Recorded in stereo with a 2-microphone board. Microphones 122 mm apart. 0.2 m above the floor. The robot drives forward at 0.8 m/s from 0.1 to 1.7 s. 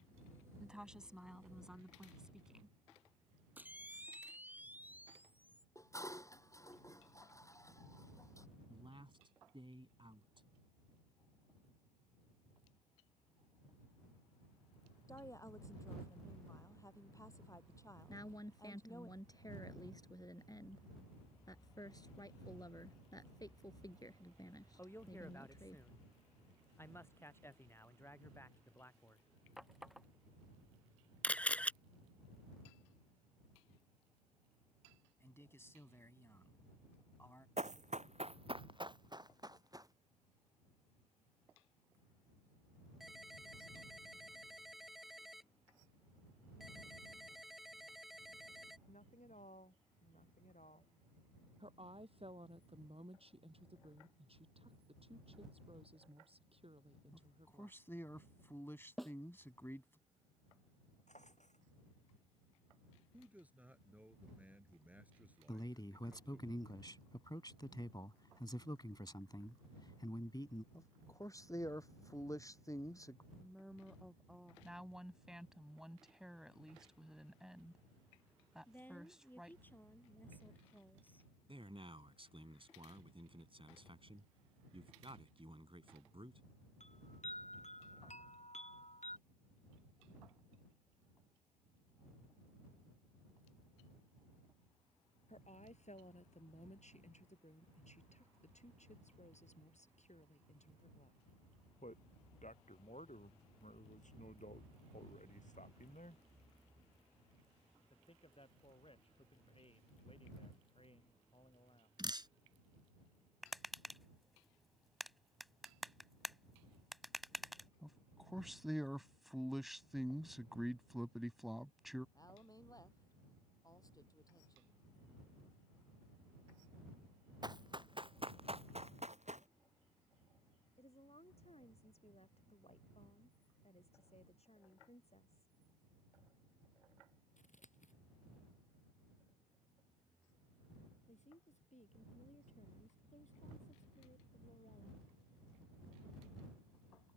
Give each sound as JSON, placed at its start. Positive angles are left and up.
{"t": 0.6, "sound": "a woman speaking", "side_deg": -5}
{"t": 3.6, "sound": "a camera shutter", "side_deg": -15}
{"t": 5.8, "sound": "dishes clattering", "side_deg": 25}
{"t": 8.7, "sound": "a man speaking", "side_deg": -45}
{"t": 15.1, "sound": "a woman speaking", "side_deg": 25}
{"t": 18.1, "sound": "a woman speaking", "side_deg": 30}
{"t": 24.8, "sound": "a man speaking", "side_deg": 20}
{"t": 29.6, "sound": "a running tap", "side_deg": 0}
{"t": 31.2, "sound": "a camera shutter", "side_deg": 10}
{"t": 35.2, "sound": "a man speaking", "side_deg": 20}
{"t": 37.6, "sound": "running footsteps", "side_deg": -65}
{"t": 43.0, "sound": "a ringtone", "side_deg": 0}
{"t": 48.9, "sound": "a woman speaking", "side_deg": 85}
{"t": 51.6, "sound": "a woman speaking", "side_deg": -50}
{"t": 57.1, "sound": "a man speaking", "side_deg": 20}
{"t": 59.0, "sound": "a snare drum", "side_deg": 0}
{"t": 61.1, "sound": "a drawer", "side_deg": 75}
{"t": 63.1, "sound": "a man speaking", "side_deg": -15}
{"t": 65.5, "sound": "a man speaking", "side_deg": 35}
{"t": 70.7, "sound": "a man speaking", "side_deg": 25}
{"t": 73.3, "sound": "a woman speaking", "side_deg": 0}
{"t": 74.6, "sound": "a woman speaking", "side_deg": -5}
{"t": 78.7, "sound": "a woman speaking", "side_deg": 15}
{"t": 81.5, "sound": "a man speaking", "side_deg": -50}
{"t": 86.8, "sound": "a chime", "side_deg": 70}
{"t": 95.3, "sound": "a woman speaking", "side_deg": 70}
{"t": 101.8, "sound": "a man speaking", "side_deg": 85}
{"t": 107.9, "sound": "a man speaking", "side_deg": 50}
{"t": 112.0, "sound": "dripping", "side_deg": -35}
{"t": 113.4, "sound": "tapping", "side_deg": 0}
{"t": 117.8, "sound": "a man speaking", "side_deg": 0}
{"t": 122.2, "sound": "a woman speaking", "side_deg": 30}
{"t": 127.4, "sound": "running footsteps", "side_deg": -35}
{"t": 130.8, "sound": "a woman speaking", "side_deg": 55}
{"t": 137.4, "sound": "scissors", "side_deg": 85}
{"t": 141.1, "sound": "a woman speaking", "side_deg": 70}